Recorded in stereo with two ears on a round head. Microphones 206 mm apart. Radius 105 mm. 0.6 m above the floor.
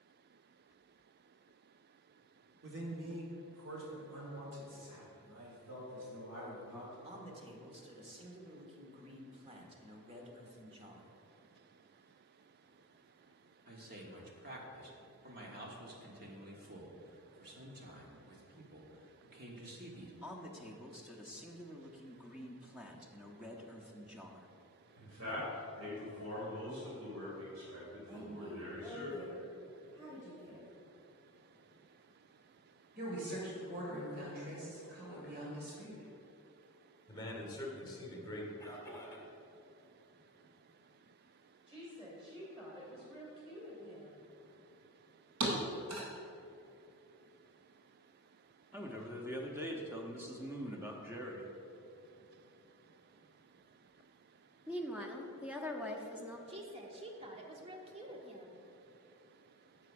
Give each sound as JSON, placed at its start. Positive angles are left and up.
{"t": 2.6, "sound": "a man speaking", "side_deg": -50, "distance_m": 1.8}
{"t": 7.0, "sound": "a man speaking", "side_deg": -25, "distance_m": 1.4}
{"t": 13.7, "sound": "a man speaking", "side_deg": -45, "distance_m": 1.6}
{"t": 20.2, "sound": "a man speaking", "side_deg": -5, "distance_m": 0.9}
{"t": 25.0, "sound": "a man speaking", "side_deg": -70, "distance_m": 3.0}
{"t": 28.1, "sound": "a woman speaking", "side_deg": -20, "distance_m": 3.0}
{"t": 33.0, "sound": "a woman speaking", "side_deg": -50, "distance_m": 2.0}
{"t": 37.1, "sound": "a man speaking", "side_deg": 20, "distance_m": 1.8}
{"t": 38.6, "sound": "a man speaking", "side_deg": 15, "distance_m": 1.9}
{"t": 41.7, "sound": "a woman speaking", "side_deg": -25, "distance_m": 3.0}
{"t": 45.4, "sound": "a thud", "side_deg": -75, "distance_m": 1.9}
{"t": 48.7, "sound": "a man speaking", "side_deg": -10, "distance_m": 0.8}
{"t": 54.7, "sound": "a woman speaking", "side_deg": -5, "distance_m": 0.9}
{"t": 56.5, "sound": "a woman speaking", "side_deg": -25, "distance_m": 1.0}